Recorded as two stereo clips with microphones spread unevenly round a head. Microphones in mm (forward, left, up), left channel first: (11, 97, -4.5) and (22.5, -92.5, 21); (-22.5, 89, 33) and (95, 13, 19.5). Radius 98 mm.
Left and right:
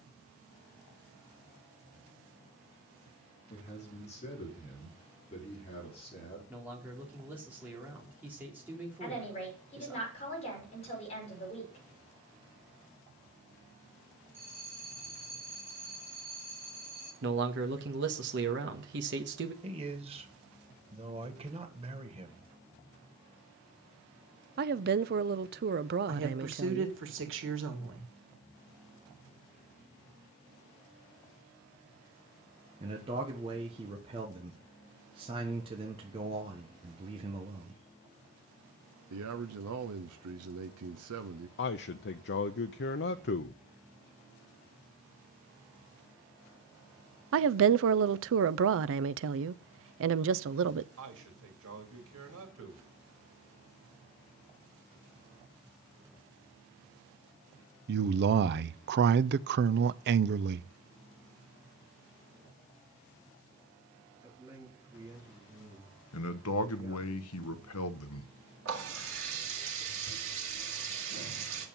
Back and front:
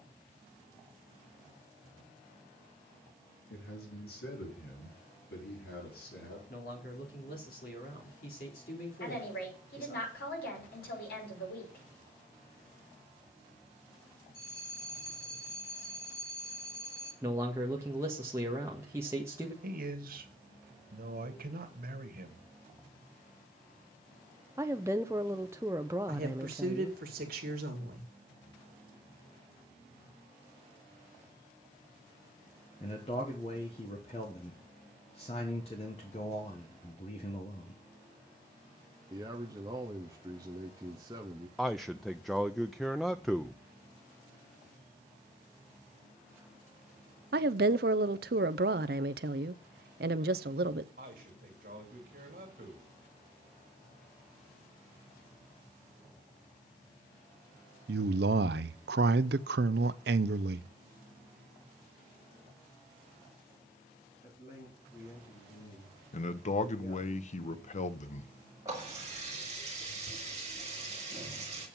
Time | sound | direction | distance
3.5 | a man speaking | 150° left | 3.5 m
6.5 | a man speaking | 165° right | 3 m
9.0 | a woman speaking | 155° left | 6.5 m
14.3 | a bell | 165° right | 3.5 m
17.2 | a man speaking | 115° right | 1.4 m
19.6 | a man speaking | 25° right | 1.9 m
24.6 | a woman speaking | 115° right | 0.6 m
26.1 | a woman speaking | 65° right | 2 m
32.8 | a man speaking | 150° right | 1.2 m
39.1 | a man speaking | 105° right | 0.8 m
41.6 | a man speaking | 60° left | 0.5 m
47.3 | a woman speaking | 70° right | 0.5 m
51.0 | a man speaking | 80° right | 2.5 m
57.9 | a man speaking | 55° right | 0.5 m
64.2 | a man speaking | 160° right | 3.5 m
66.1 | a man speaking | 110° left | 1.0 m
68.7 | a running tap | 110° right | 2.5 m